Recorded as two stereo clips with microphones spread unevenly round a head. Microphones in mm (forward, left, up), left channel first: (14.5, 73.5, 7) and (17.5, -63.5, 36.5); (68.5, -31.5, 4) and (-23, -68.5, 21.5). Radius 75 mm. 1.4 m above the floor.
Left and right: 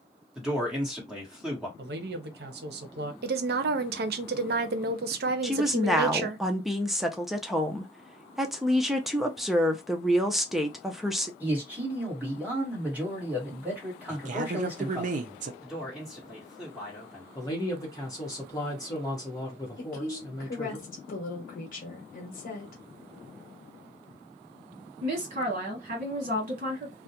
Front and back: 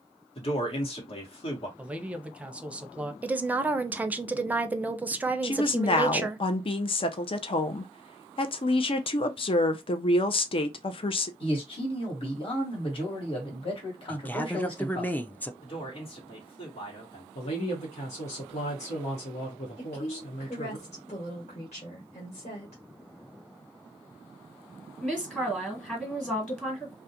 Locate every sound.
0.3 s a man speaking: straight ahead, 1.2 m
1.8 s a man speaking: 80° right, 0.7 m
3.2 s a woman speaking: 80° right, 0.6 m
5.4 s a woman speaking: 10° right, 0.5 m
11.4 s a man speaking: 10° right, 1.4 m
14.1 s a woman speaking: 50° right, 0.5 m
15.6 s a man speaking: straight ahead, 1.3 m
17.4 s a man speaking: 25° left, 0.9 m
19.8 s a woman speaking: 65° left, 1.0 m
25.0 s a woman speaking: 55° right, 1.5 m